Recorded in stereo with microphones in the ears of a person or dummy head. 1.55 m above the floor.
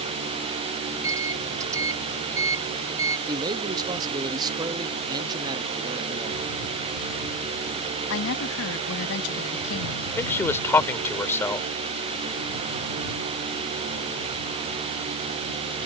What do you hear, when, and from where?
0.9 s a microwave: 20° right (ahead or behind)
3.3 s a man speaking: 25° right (ahead or behind)
8.1 s a woman speaking: 90° left
10.2 s a man speaking: 15° left (ahead or behind)